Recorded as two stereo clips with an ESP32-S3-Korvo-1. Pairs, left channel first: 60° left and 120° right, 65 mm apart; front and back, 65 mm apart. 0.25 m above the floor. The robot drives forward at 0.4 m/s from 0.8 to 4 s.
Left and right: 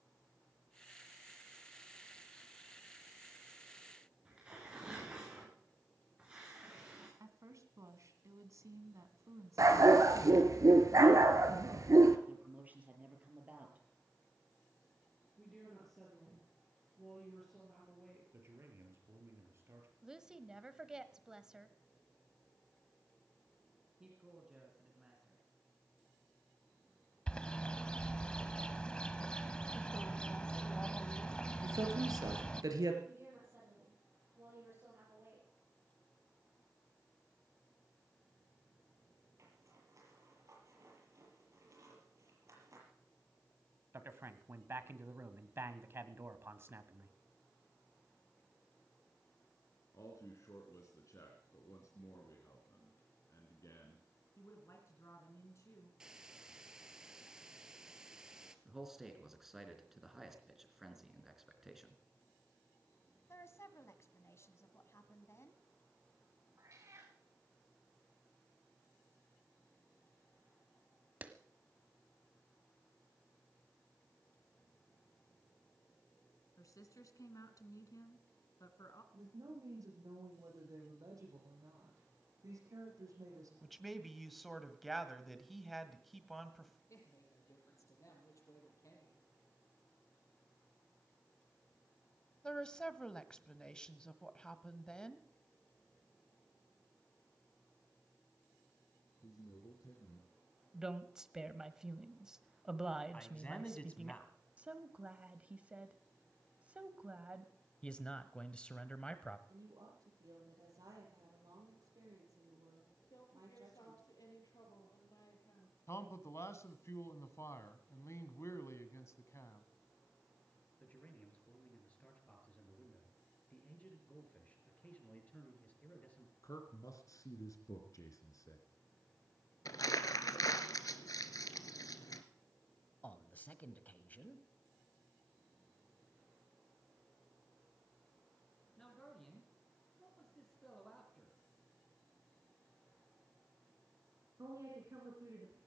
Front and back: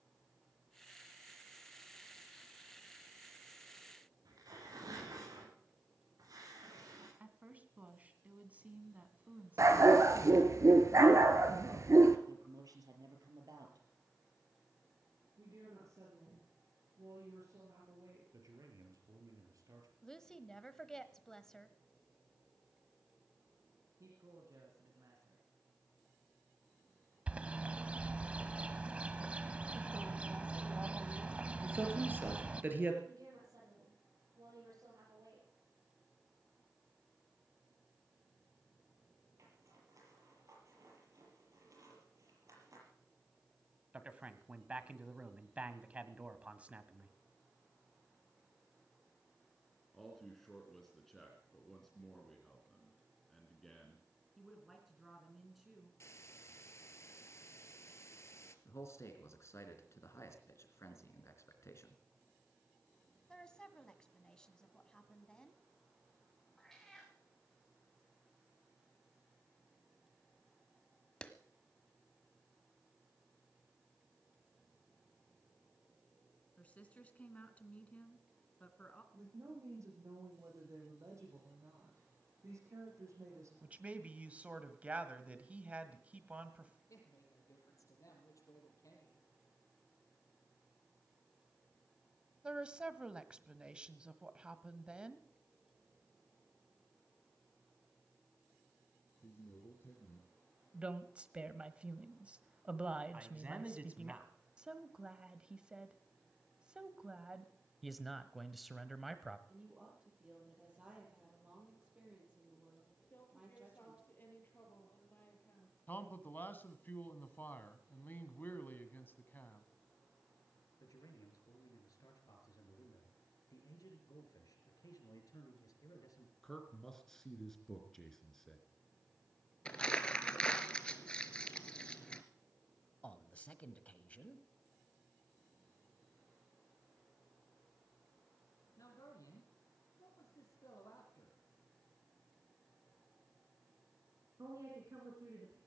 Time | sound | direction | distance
4.2 | tearing paper | 170° left | 8 m
7.2 | a woman speaking | 120° right | 2 m
9.6 | a dog barking | 145° right | 1.6 m
12.3 | a man speaking | 175° left | 5 m
15.4 | a woman speaking | 145° left | 5.5 m
18.3 | a man speaking | 165° right | 4.5 m
20.0 | a woman speaking | 65° right | 1.1 m
24.0 | a man speaking | 165° left | 3 m
27.3 | a bird | 125° left | 1.2 m
31.6 | a man speaking | 120° right | 4 m
33.0 | a woman speaking | 170° right | 9 m
39.4 | a zipper | 155° right | 7.5 m
43.9 | a man speaking | 125° right | 1.4 m
49.9 | a man speaking | 85° left | 2.5 m
54.4 | a woman speaking | 90° left | 3.5 m
56.0 | a hiss | 40° right | 1.4 m
58.6 | a man speaking | 35° right | 3.5 m
63.3 | a woman speaking | 75° left | 1.8 m
66.6 | a cat meowing | 85° right | 4.5 m
71.2 | a clap | 70° right | 1.2 m
76.6 | a woman speaking | 65° left | 2 m
79.1 | a woman speaking | 145° right | 8.5 m
83.6 | a man speaking | 150° left | 1.7 m
86.9 | a woman speaking | 30° left | 6 m
92.4 | a woman speaking | 125° left | 1.1 m
99.2 | a man speaking | 50° left | 3.5 m
100.7 | a woman speaking | straight behind | 1.1 m
103.1 | a man speaking | 125° left | 2 m
104.6 | a woman speaking | 140° right | 1.0 m
107.8 | a man speaking | 95° left | 0.9 m
109.5 | a woman speaking | 110° right | 8 m
113.1 | a woman speaking | 55° left | 5.5 m
115.9 | a man speaking | 50° left | 1.6 m
120.8 | a man speaking | 5° right | 4 m
126.4 | a man speaking | 80° left | 3 m
129.7 | crumpling | 75° left | 1.1 m
133.0 | a man speaking | 40° left | 1.3 m
138.8 | a man speaking | 10° right | 4 m
144.4 | a woman speaking | 150° right | 3.5 m